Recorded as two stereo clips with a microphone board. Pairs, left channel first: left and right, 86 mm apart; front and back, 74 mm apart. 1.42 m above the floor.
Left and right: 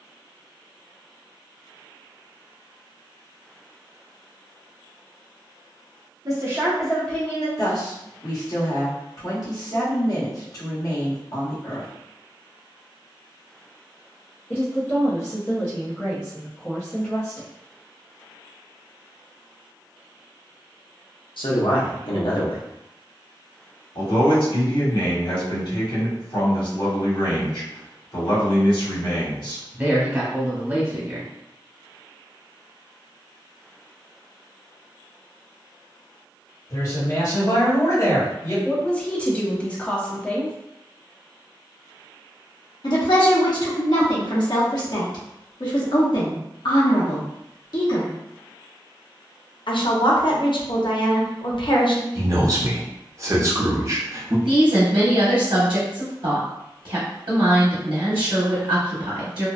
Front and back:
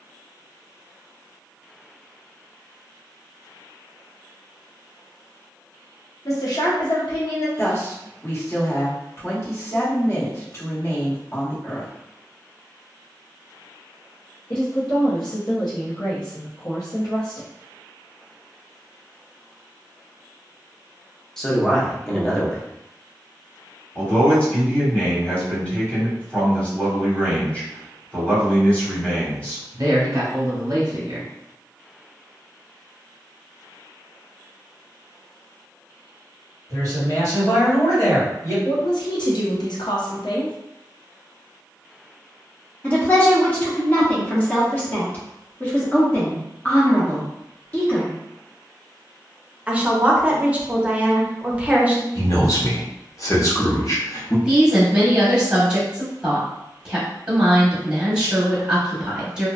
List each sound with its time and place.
6.2 s a woman speaking: 45° right, 0.9 m; by 7.5 s 30° left, 1.3 m
7.6 s a woman speaking: 50° left, 1.3 m
14.5 s a woman speaking: 25° left, 0.7 m
21.4 s a man speaking: 80° left, 0.7 m
23.9 s a man speaking: 70° left, 1.3 m
29.7 s a man speaking: 150° right, 0.8 m
36.7 s a man speaking: 45° left, 1.6 m
38.6 s a woman speaking: 15° left, 0.8 m
42.8 s a woman speaking: 65° left, 0.7 m
49.7 s a woman speaking: 110° left, 0.6 m
52.1 s a man speaking: 40° right, 0.8 m
54.5 s a woman speaking: 100° right, 0.9 m